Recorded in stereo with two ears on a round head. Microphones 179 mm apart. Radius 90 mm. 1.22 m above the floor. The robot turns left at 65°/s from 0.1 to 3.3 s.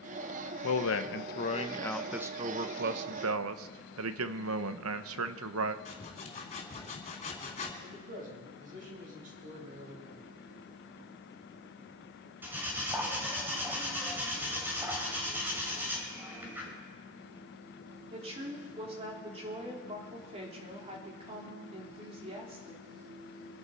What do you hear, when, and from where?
0.6 s a man speaking: 90° left, 0.9 m; by 5.8 s 80° right, 0.9 m
5.8 s sawing: 35° left (ahead or behind), 3 m
7.8 s a man speaking: 45° right (ahead or behind), 5 m
12.4 s cutlery clinking: 10° right (ahead or behind), 3 m
18.1 s a woman speaking: 30° right (ahead or behind), 3 m